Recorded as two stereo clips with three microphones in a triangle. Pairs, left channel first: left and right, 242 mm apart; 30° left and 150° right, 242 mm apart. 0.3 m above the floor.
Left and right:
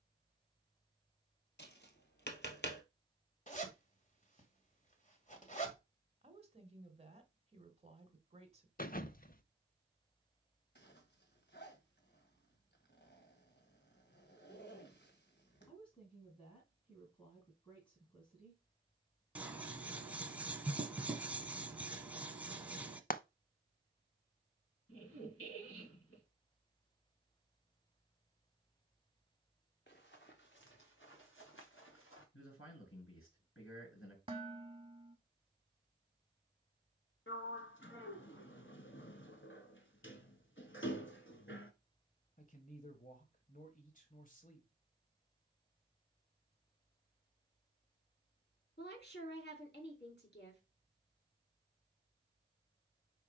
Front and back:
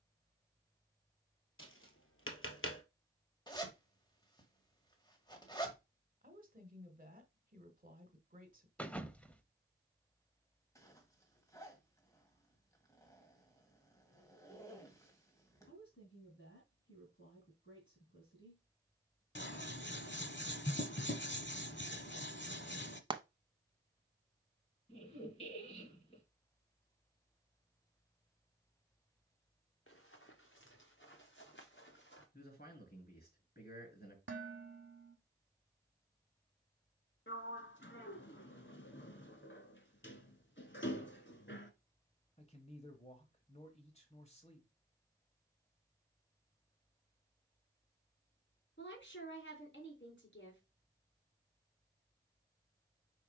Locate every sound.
1.6 s tapping: 50° left, 1.4 m
3.5 s a zipper: 85° left, 1.7 m
6.2 s a woman speaking: 135° right, 1.6 m
8.8 s a thud: 110° left, 0.5 m
10.8 s a zipper: 100° left, 1.7 m
15.6 s a woman speaking: 25° left, 2.5 m
19.4 s scissors: 5° right, 0.9 m
23.1 s frying: 145° left, 0.5 m
24.9 s a squeak: 95° left, 4 m
29.9 s running footsteps: 50° left, 1.7 m; by 32.2 s 65° left, 3.5 m
32.3 s a man speaking: 75° left, 4.5 m
34.3 s dishes clattering: 155° right, 1.2 m
37.3 s a sliding door: 60° left, 1.0 m
42.4 s a man speaking: 70° left, 1.2 m
48.8 s a woman speaking: 55° left, 3.5 m